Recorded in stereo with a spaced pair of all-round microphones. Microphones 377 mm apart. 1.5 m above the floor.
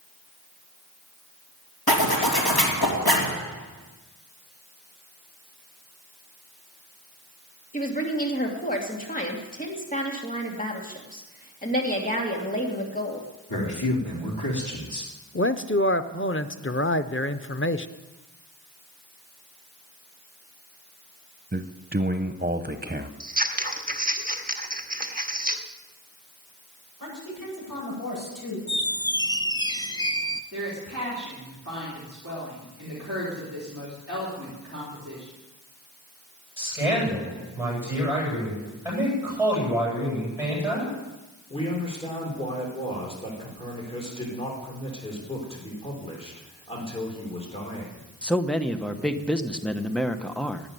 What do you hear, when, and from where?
1.9 s a zipper: 75° left (ahead or behind), 2.5 m
7.7 s a woman speaking: 20° left (ahead or behind), 2.5 m
13.5 s a man speaking: 85° left, 4 m
15.3 s a man speaking: 35° left (ahead or behind), 0.6 m
21.5 s a man speaking: 25° right (ahead or behind), 0.6 m
23.2 s scissors: 20° right (ahead or behind), 1.1 m
27.0 s a woman speaking: 65° left (ahead or behind), 8.5 m
28.7 s a squeak: 10° left (ahead or behind), 0.6 m
30.5 s a woman speaking: 40° right (ahead or behind), 4 m
36.6 s a man speaking: 5° right (ahead or behind), 9 m
41.5 s a man speaking: 15° left (ahead or behind), 4 m
48.2 s a man speaking: 5° left (ahead or behind), 1.0 m